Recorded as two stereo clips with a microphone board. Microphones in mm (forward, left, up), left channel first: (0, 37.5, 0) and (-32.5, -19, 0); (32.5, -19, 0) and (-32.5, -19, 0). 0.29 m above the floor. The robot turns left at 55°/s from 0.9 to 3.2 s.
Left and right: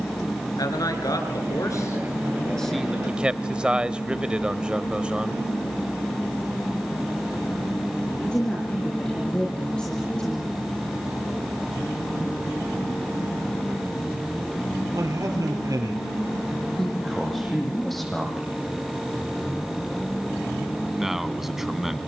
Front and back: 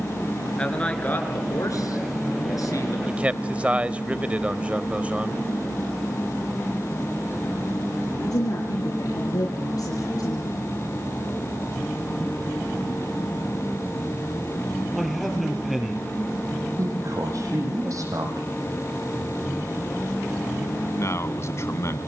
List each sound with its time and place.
0.6 s a man speaking: 75° left, 5.5 m; by 3.0 s 40° right, 5.5 m
3.1 s a man speaking: 155° right, 1.0 m; by 5.4 s 165° right, 1.0 m
8.2 s a woman speaking: 15° right, 4.5 m
14.9 s a man speaking: 90° right, 6.5 m
16.8 s a man speaking: 150° left, 10 m
21.0 s a man speaking: 35° right, 2.0 m